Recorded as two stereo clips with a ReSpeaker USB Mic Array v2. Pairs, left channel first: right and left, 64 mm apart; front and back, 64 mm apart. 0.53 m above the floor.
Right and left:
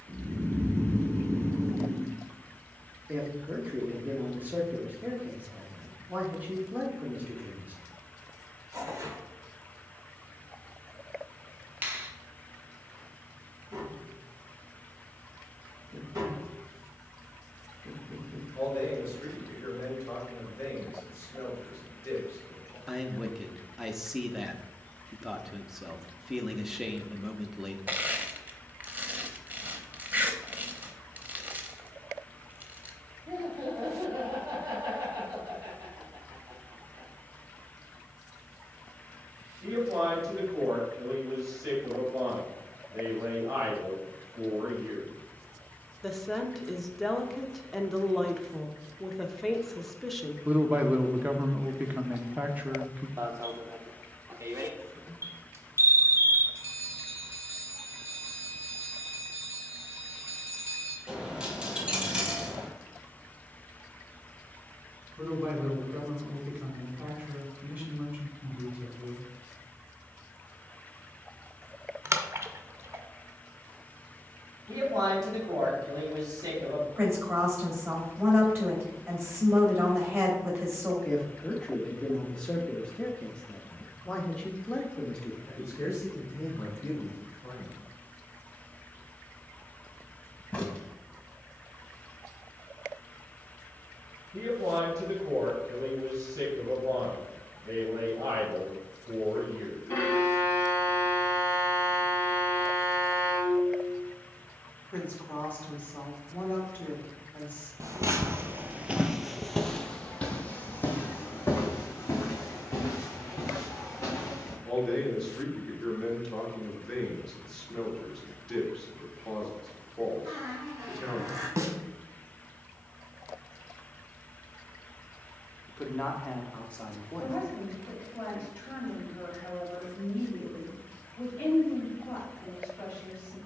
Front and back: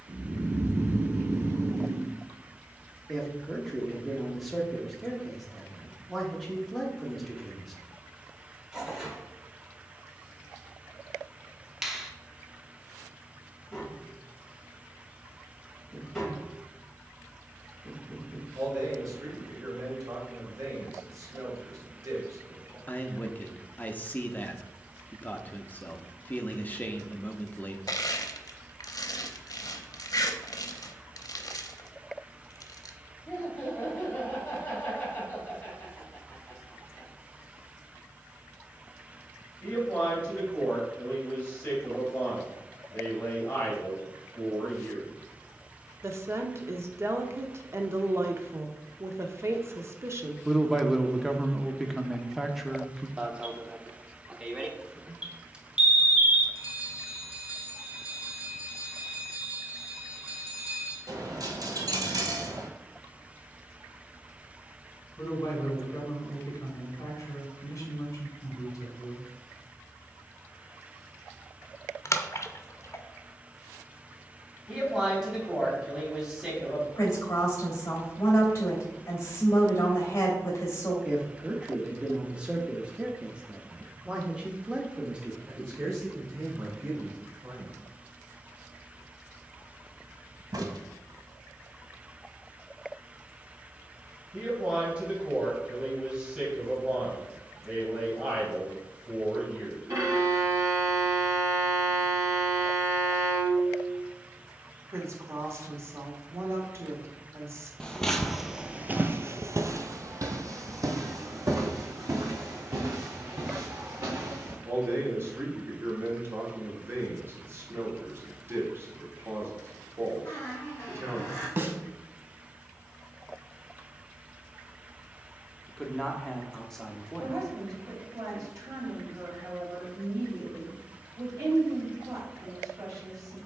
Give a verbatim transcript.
If Gertrude had been on the circular staircase that night, why had she fled from Mister Jameson? All day in the street, you hear men talking of veins and smelters and dips. I am wicked. I see that, he thought to himself, feeling ashamed a moment later. He applied to the court when he was sick of a fine. They lay idle for a year. The scent is delicate and delightful, with a faint suspicion. Little by little, the government will become manufacturer. Uh, okay, you ready? Little by little, the government will become manufacturer, commission merchant, and retailer. He applied to the court till he was sick of a... Prince crossed himself, went up to it, and smote it on the head with his sword. If Gertrude had been on the circular staircase that night, why had she fled from Mister Jameson? I could scarcely contain my feelings of triumph. He applied to the court till he was sick of a blind. They lay idle for a year. Prince crossed himself, went up to it, and... All day in the street you could hear men talking of veins and smelters and dips and deposits and falls. The town could not have outside employment. Her husband put Flag's charm in her, however, immediately, with anything but an expression of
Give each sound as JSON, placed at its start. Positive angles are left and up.
{"t": 0.1, "sound": "snoring", "azimuth_deg": 135, "distance_m": 0.6}
{"t": 3.1, "sound": "a man speaking", "azimuth_deg": 85, "distance_m": 1.1}
{"t": 8.7, "sound": "tearing paper", "azimuth_deg": 100, "distance_m": 1.8}
{"t": 11.8, "sound": "a finger snap", "azimuth_deg": 105, "distance_m": 0.8}
{"t": 13.7, "sound": "tapping", "azimuth_deg": 80, "distance_m": 2.5}
{"t": 18.6, "sound": "a man speaking", "azimuth_deg": -145, "distance_m": 3.0}
{"t": 22.9, "sound": "a man speaking", "azimuth_deg": 15, "distance_m": 0.7}
{"t": 27.9, "sound": "crushing", "azimuth_deg": 25, "distance_m": 0.7}
{"t": 33.3, "sound": "laughter", "azimuth_deg": 65, "distance_m": 2.5}
{"t": 39.6, "sound": "a man speaking", "azimuth_deg": 60, "distance_m": 3.0}
{"t": 46.0, "sound": "a woman speaking", "azimuth_deg": 180, "distance_m": 0.8}
{"t": 50.5, "sound": "a man speaking", "azimuth_deg": 95, "distance_m": 0.6}
{"t": 53.2, "sound": "an alarm", "azimuth_deg": 110, "distance_m": 0.8}
{"t": 56.5, "sound": "a bell", "azimuth_deg": 40, "distance_m": 1.9}
{"t": 61.1, "sound": "a dropped coin", "azimuth_deg": 165, "distance_m": 1.3}
{"t": 65.2, "sound": "a man speaking", "azimuth_deg": 30, "distance_m": 2.5}
{"t": 72.0, "sound": "a splash", "azimuth_deg": 45, "distance_m": 0.5}
{"t": 74.7, "sound": "a man speaking", "azimuth_deg": 95, "distance_m": 2.5}
{"t": 77.0, "sound": "a woman speaking", "azimuth_deg": 40, "distance_m": 3.0}
{"t": 81.0, "sound": "a man speaking", "azimuth_deg": -140, "distance_m": 0.8}
{"t": 85.5, "sound": "a man speaking", "azimuth_deg": -145, "distance_m": 2.5}
{"t": 90.5, "sound": "a crack", "azimuth_deg": -160, "distance_m": 1.1}
{"t": 94.3, "sound": "a man speaking", "azimuth_deg": 105, "distance_m": 2.5}
{"t": 99.9, "sound": "a violin", "azimuth_deg": -145, "distance_m": 2.5}
{"t": 104.9, "sound": "a woman speaking", "azimuth_deg": -150, "distance_m": 1.5}
{"t": 107.8, "sound": "footsteps", "azimuth_deg": 75, "distance_m": 0.8}
{"t": 114.7, "sound": "a man speaking", "azimuth_deg": -165, "distance_m": 1.6}
{"t": 120.2, "sound": "a squeak", "azimuth_deg": 55, "distance_m": 3.5}
{"t": 121.6, "sound": "a snare drum", "azimuth_deg": 125, "distance_m": 0.8}
{"t": 125.7, "sound": "a man speaking", "azimuth_deg": -70, "distance_m": 0.9}
{"t": 127.2, "sound": "a woman speaking", "azimuth_deg": -150, "distance_m": 3.0}